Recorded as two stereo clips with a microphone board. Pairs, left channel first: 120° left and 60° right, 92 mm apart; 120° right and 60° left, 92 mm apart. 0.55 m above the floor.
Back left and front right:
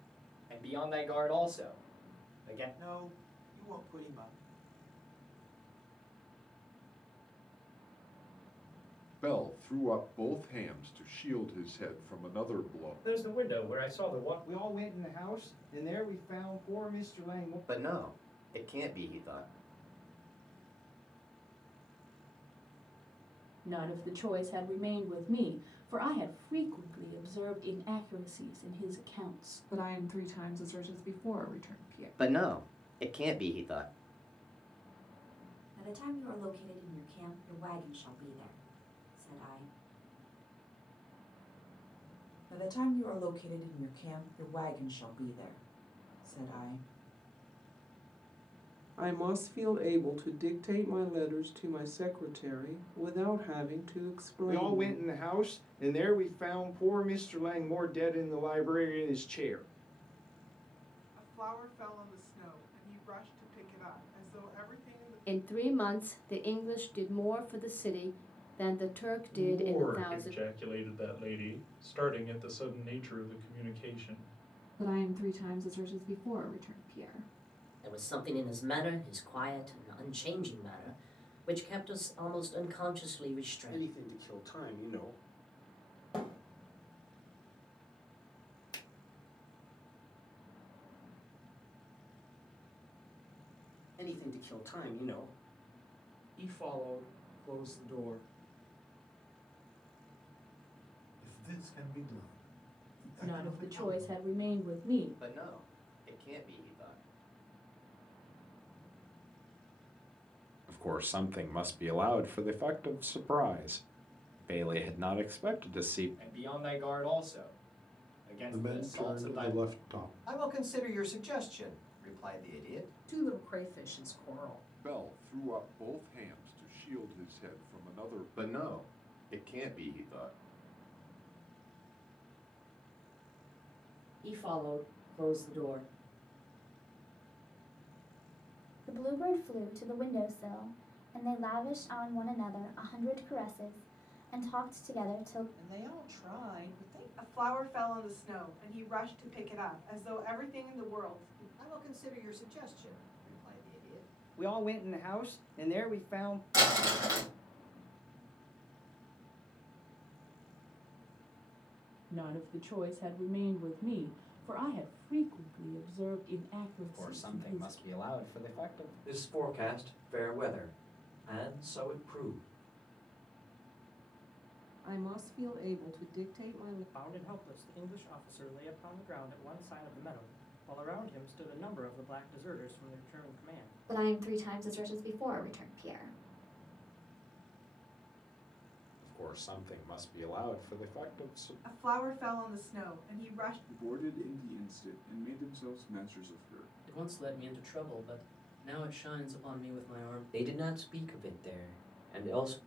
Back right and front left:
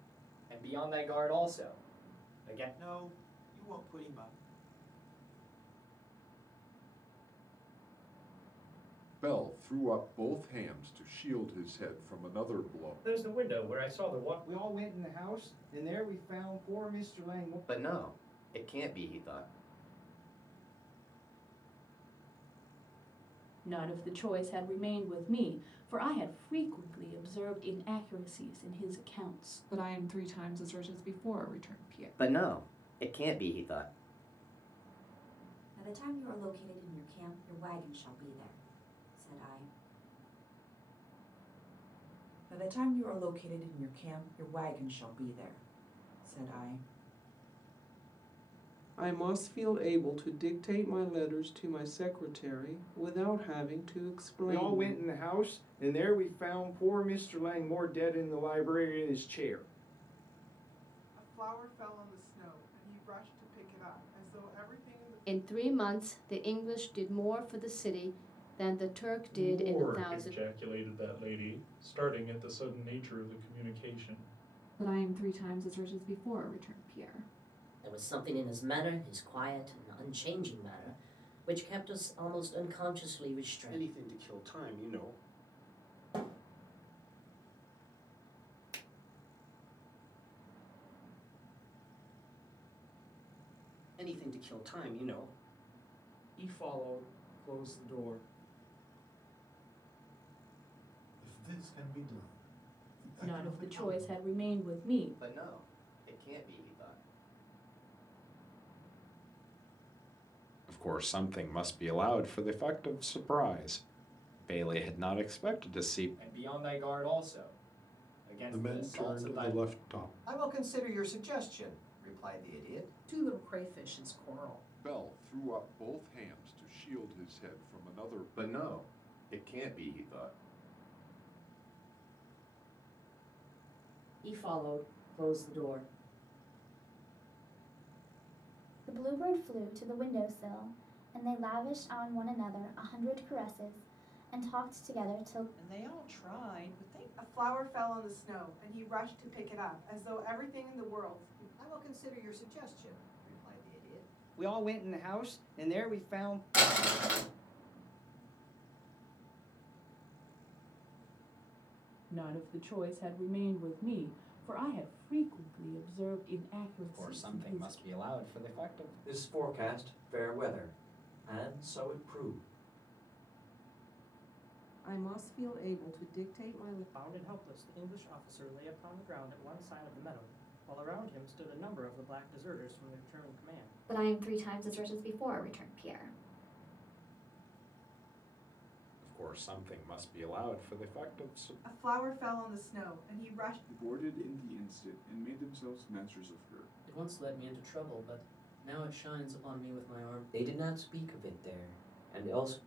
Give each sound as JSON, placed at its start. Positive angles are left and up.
{"t": 0.5, "sound": "a man speaking", "azimuth_deg": 35, "distance_m": 2.0}
{"t": 2.8, "sound": "a man speaking", "azimuth_deg": -40, "distance_m": 1.6}
{"t": 9.2, "sound": "a man speaking", "azimuth_deg": 65, "distance_m": 0.8}
{"t": 13.0, "sound": "a man speaking", "azimuth_deg": 85, "distance_m": 1.9}
{"t": 14.4, "sound": "a man speaking", "azimuth_deg": 80, "distance_m": 1.0}
{"t": 17.7, "sound": "a man speaking", "azimuth_deg": -60, "distance_m": 0.9}
{"t": 23.6, "sound": "a woman speaking", "azimuth_deg": -40, "distance_m": 1.4}
{"t": 29.7, "sound": "a woman speaking", "azimuth_deg": 150, "distance_m": 1.2}
{"t": 32.2, "sound": "a man speaking", "azimuth_deg": -125, "distance_m": 0.7}
{"t": 35.8, "sound": "a woman speaking", "azimuth_deg": 25, "distance_m": 3.5}
{"t": 42.5, "sound": "a woman speaking", "azimuth_deg": 120, "distance_m": 1.0}
{"t": 49.0, "sound": "a woman speaking", "azimuth_deg": -25, "distance_m": 0.9}
{"t": 54.5, "sound": "a man speaking", "azimuth_deg": -170, "distance_m": 0.8}
{"t": 61.2, "sound": "a woman speaking", "azimuth_deg": 30, "distance_m": 3.0}
{"t": 65.3, "sound": "a woman speaking", "azimuth_deg": 165, "distance_m": 0.7}
{"t": 69.3, "sound": "a man speaking", "azimuth_deg": 35, "distance_m": 2.0}
{"t": 74.8, "sound": "a woman speaking", "azimuth_deg": -15, "distance_m": 2.5}
{"t": 77.8, "sound": "a man speaking", "azimuth_deg": 35, "distance_m": 2.0}
{"t": 83.7, "sound": "a man speaking", "azimuth_deg": 85, "distance_m": 1.4}
{"t": 86.1, "sound": "a thud", "azimuth_deg": 30, "distance_m": 2.5}
{"t": 88.7, "sound": "a finger snap", "azimuth_deg": 95, "distance_m": 1.6}
{"t": 94.0, "sound": "a man speaking", "azimuth_deg": 130, "distance_m": 1.2}
{"t": 96.4, "sound": "a woman speaking", "azimuth_deg": 180, "distance_m": 1.2}
{"t": 101.2, "sound": "a man speaking", "azimuth_deg": 55, "distance_m": 2.0}
{"t": 103.2, "sound": "a woman speaking", "azimuth_deg": -25, "distance_m": 1.7}
{"t": 105.2, "sound": "a man speaking", "azimuth_deg": 20, "distance_m": 2.0}
{"t": 110.7, "sound": "a man speaking", "azimuth_deg": -45, "distance_m": 0.6}
{"t": 116.2, "sound": "a man speaking", "azimuth_deg": 25, "distance_m": 2.5}
{"t": 118.5, "sound": "a man speaking", "azimuth_deg": -30, "distance_m": 1.0}
{"t": 120.3, "sound": "a man speaking", "azimuth_deg": 20, "distance_m": 3.0}
{"t": 123.1, "sound": "a woman speaking", "azimuth_deg": 100, "distance_m": 1.4}
{"t": 124.8, "sound": "a man speaking", "azimuth_deg": -15, "distance_m": 0.6}
{"t": 128.4, "sound": "a man speaking", "azimuth_deg": 5, "distance_m": 1.2}
{"t": 134.2, "sound": "a woman speaking", "azimuth_deg": 10, "distance_m": 2.5}
{"t": 138.9, "sound": "a woman speaking", "azimuth_deg": 80, "distance_m": 1.5}
{"t": 145.6, "sound": "a woman speaking", "azimuth_deg": -40, "distance_m": 1.1}
{"t": 147.2, "sound": "a woman speaking", "azimuth_deg": 20, "distance_m": 3.0}
{"t": 151.6, "sound": "a man speaking", "azimuth_deg": 20, "distance_m": 2.5}
{"t": 154.4, "sound": "a man speaking", "azimuth_deg": 150, "distance_m": 0.7}
{"t": 156.5, "sound": "crumpling", "azimuth_deg": -15, "distance_m": 3.0}
{"t": 162.1, "sound": "a woman speaking", "azimuth_deg": -5, "distance_m": 2.5}
{"t": 166.8, "sound": "a man speaking", "azimuth_deg": 70, "distance_m": 1.2}
{"t": 169.1, "sound": "a man speaking", "azimuth_deg": 15, "distance_m": 1.9}
{"t": 174.8, "sound": "a woman speaking", "azimuth_deg": -75, "distance_m": 0.9}
{"t": 176.9, "sound": "a man speaking", "azimuth_deg": 65, "distance_m": 1.2}
{"t": 183.9, "sound": "a woman speaking", "azimuth_deg": -10, "distance_m": 1.7}
{"t": 189.0, "sound": "a man speaking", "azimuth_deg": 115, "distance_m": 0.9}
{"t": 191.6, "sound": "a woman speaking", "azimuth_deg": 10, "distance_m": 3.5}
{"t": 193.7, "sound": "a man speaking", "azimuth_deg": -10, "distance_m": 2.5}
{"t": 196.9, "sound": "a man speaking", "azimuth_deg": 25, "distance_m": 3.0}
{"t": 200.3, "sound": "a man speaking", "azimuth_deg": 20, "distance_m": 1.8}